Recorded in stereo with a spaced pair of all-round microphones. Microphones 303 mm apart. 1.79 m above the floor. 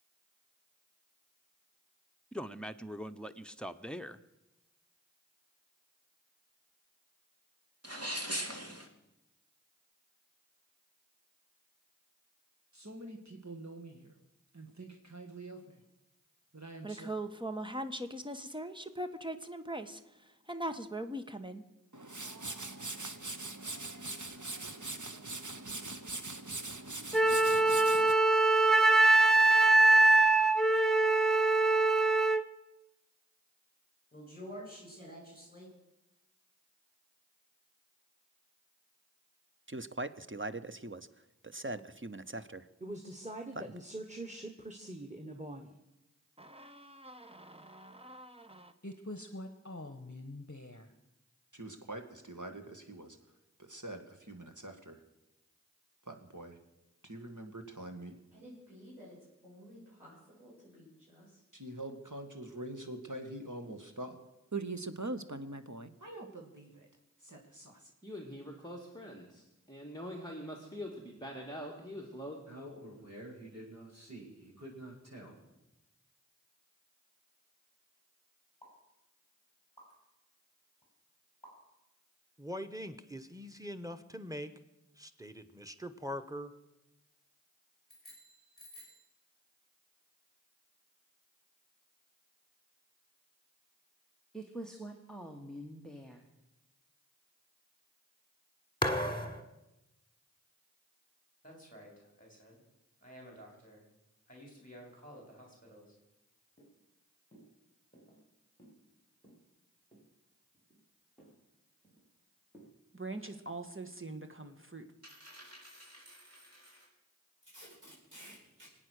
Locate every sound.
2.3 s a man speaking: 5° left (ahead or behind), 0.6 m
7.8 s a sneeze: 55° right (ahead or behind), 3 m
12.7 s a man speaking: 65° right (ahead or behind), 1.5 m
16.8 s a woman speaking: 15° right (ahead or behind), 1.0 m
21.9 s a whoosh: 75° right (ahead or behind), 0.9 m
27.1 s a flute: centre (ahead or behind), 0.9 m
34.1 s a man speaking: 30° left (ahead or behind), 8.5 m
39.7 s a man speaking: 40° right (ahead or behind), 0.7 m
42.8 s a woman speaking: 25° right (ahead or behind), 1.2 m
46.4 s a squeak: 20° right (ahead or behind), 0.8 m
48.8 s a woman speaking: 50° left (ahead or behind), 1.1 m
51.5 s a man speaking: 75° right (ahead or behind), 1.9 m
58.3 s a woman speaking: 5° right (ahead or behind), 8.5 m
61.5 s a man speaking: 85° right, 2 m
64.5 s a woman speaking: 65° right (ahead or behind), 1.0 m
66.0 s a woman speaking: 80° right, 2.5 m
68.0 s a man speaking: 15° left (ahead or behind), 2 m
72.5 s a man speaking: 60° right (ahead or behind), 7 m
78.6 s a pop: 20° left (ahead or behind), 7 m
82.4 s a man speaking: 10° right (ahead or behind), 1.0 m
87.9 s a bicycle bell: centre (ahead or behind), 6 m
94.3 s a woman speaking: centre (ahead or behind), 1.4 m
98.8 s a thud: 15° left (ahead or behind), 1.5 m
101.4 s a man speaking: 25° left (ahead or behind), 5.5 m
106.6 s footsteps: 25° left (ahead or behind), 9 m; by 113.9 s 25° right (ahead or behind), 6.5 m
112.9 s a woman speaking: 40° right (ahead or behind), 1.4 m
115.0 s a dropped coin: 55° right (ahead or behind), 5.5 m
117.4 s tape being pulled: 80° right, 5 m